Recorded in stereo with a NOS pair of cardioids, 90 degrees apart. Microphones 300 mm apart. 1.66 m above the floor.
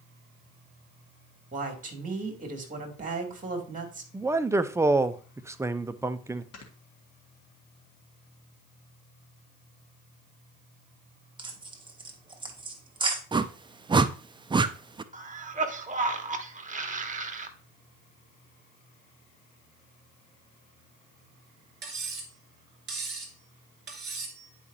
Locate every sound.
1.5 s a woman speaking: 30° right, 3 m
4.1 s a man speaking: 10° right, 0.6 m
6.5 s snoring: 65° left, 1.8 m
11.4 s tearing paper: 15° right, 1.6 m
13.3 s a whoosh: 15° right, 0.5 m
15.1 s a cough: 25° right, 1.6 m
21.8 s cutlery clinking: 40° right, 2.5 m